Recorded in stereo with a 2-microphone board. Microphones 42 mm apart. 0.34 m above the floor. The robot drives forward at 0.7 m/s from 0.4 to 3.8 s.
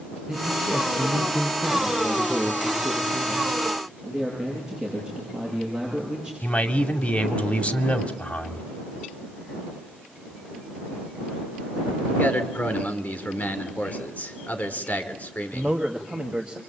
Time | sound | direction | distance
0.3 | a man speaking | 20° right (ahead or behind) | 6 m
6.4 | a man speaking | 30° left (ahead or behind) | 2.5 m
12.2 | a man speaking | 40° left (ahead or behind) | 4 m
15.5 | a man speaking | 20° right (ahead or behind) | 2 m